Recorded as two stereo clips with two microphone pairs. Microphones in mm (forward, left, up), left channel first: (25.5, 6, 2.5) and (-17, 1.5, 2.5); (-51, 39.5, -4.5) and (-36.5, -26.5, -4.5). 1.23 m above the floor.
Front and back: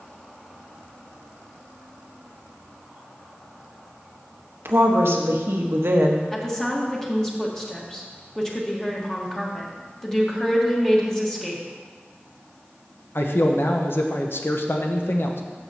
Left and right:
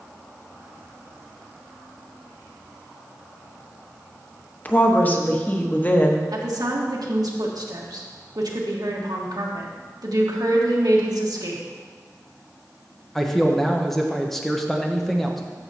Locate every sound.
4.7 s a woman speaking: 165° left, 1.0 m
6.3 s a woman speaking: 70° right, 1.3 m
13.2 s a man speaking: 20° left, 0.9 m